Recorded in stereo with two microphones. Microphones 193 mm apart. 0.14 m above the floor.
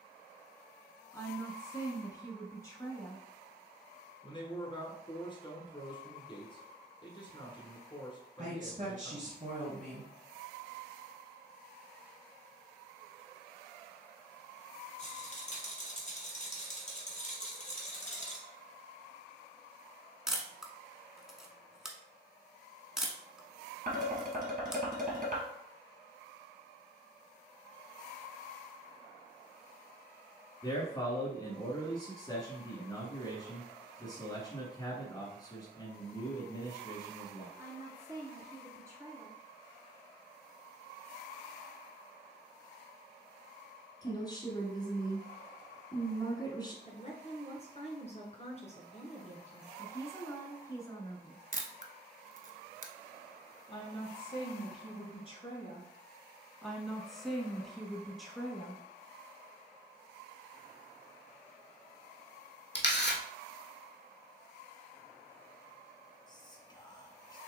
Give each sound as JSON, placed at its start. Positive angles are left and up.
{"t": 1.1, "sound": "a woman speaking", "side_deg": 15, "distance_m": 1.1}
{"t": 4.2, "sound": "a man speaking", "side_deg": 25, "distance_m": 1.3}
{"t": 8.4, "sound": "a woman speaking", "side_deg": -45, "distance_m": 1.9}
{"t": 15.0, "sound": "a rattle", "side_deg": 45, "distance_m": 1.3}
{"t": 20.3, "sound": "a camera shutter", "side_deg": -5, "distance_m": 0.9}
{"t": 23.9, "sound": "dishes clattering", "side_deg": -50, "distance_m": 1.8}
{"t": 30.6, "sound": "a man speaking", "side_deg": 20, "distance_m": 1.4}
{"t": 37.6, "sound": "a woman speaking", "side_deg": -15, "distance_m": 1.1}
{"t": 44.0, "sound": "a woman speaking", "side_deg": 20, "distance_m": 1.3}
{"t": 46.9, "sound": "a woman speaking", "side_deg": 35, "distance_m": 1.3}
{"t": 49.8, "sound": "a woman speaking", "side_deg": 15, "distance_m": 1.0}
{"t": 51.5, "sound": "a camera shutter", "side_deg": -45, "distance_m": 0.6}
{"t": 53.7, "sound": "a woman speaking", "side_deg": 30, "distance_m": 2.5}
{"t": 56.6, "sound": "a woman speaking", "side_deg": 0, "distance_m": 1.1}
{"t": 62.8, "sound": "a camera shutter", "side_deg": 70, "distance_m": 1.0}
{"t": 66.3, "sound": "whispering", "side_deg": 25, "distance_m": 1.1}